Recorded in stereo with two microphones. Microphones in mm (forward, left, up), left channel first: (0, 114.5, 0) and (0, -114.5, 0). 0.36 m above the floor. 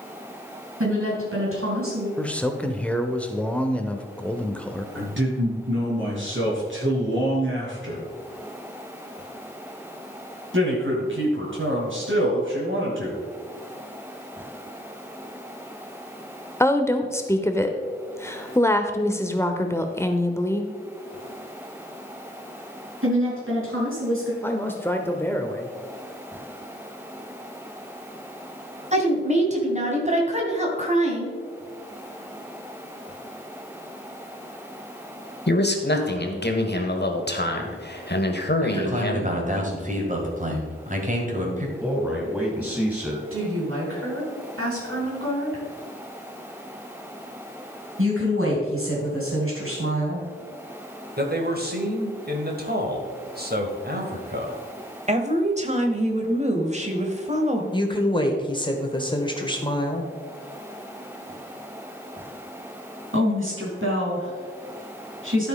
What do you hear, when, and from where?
0.8 s a woman speaking: 70° right (ahead or behind), 4 m
2.2 s a man speaking: 5° left (ahead or behind), 0.9 m
5.0 s a man speaking: 60° right (ahead or behind), 4.5 m
10.5 s a man speaking: 60° right (ahead or behind), 1.9 m
16.6 s a woman speaking: 10° left (ahead or behind), 0.9 m
23.0 s a woman speaking: 60° right (ahead or behind), 4 m
24.4 s a man speaking: 10° left (ahead or behind), 0.8 m
28.9 s a woman speaking: 30° right (ahead or behind), 2.5 m
35.5 s a man speaking: 45° left (ahead or behind), 1.4 m
38.6 s a man speaking: 35° right (ahead or behind), 2 m
41.8 s a man speaking: 10° right (ahead or behind), 3.5 m
43.3 s a woman speaking: 65° right (ahead or behind), 4.5 m
48.0 s a woman speaking: 70° right (ahead or behind), 3.5 m
51.2 s a man speaking: 45° right (ahead or behind), 1.8 m
55.1 s a woman speaking: 30° right (ahead or behind), 1.4 m
57.7 s a woman speaking: 20° left (ahead or behind), 1.3 m
63.1 s a woman speaking: 60° right (ahead or behind), 3 m